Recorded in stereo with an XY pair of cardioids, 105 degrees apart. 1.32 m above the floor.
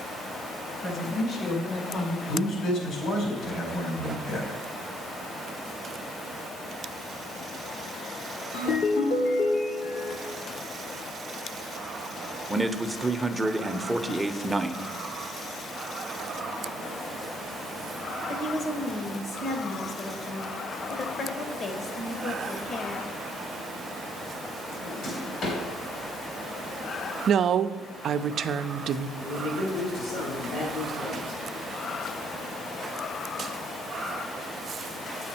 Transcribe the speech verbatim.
Whose business was it to have one of them there? When it was three hundred forty-eighth night. But he was only seven years old, with a freckled face and neglected hair. No, I returned demurely.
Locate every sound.
0.8 s a woman speaking: 50° left, 2 m; by 2.2 s 75° left, 3.5 m
2.3 s a man speaking: 70° left, 4.5 m
8.5 s a ringtone: 70° left, 2 m
12.5 s a man speaking: 15° right, 0.8 m
18.3 s a woman speaking: 55° left, 1.9 m
24.8 s a drawer: 65° left, 3.5 m
27.3 s a woman speaking: 60° right, 0.6 m
29.2 s a man speaking: 65° left, 3.5 m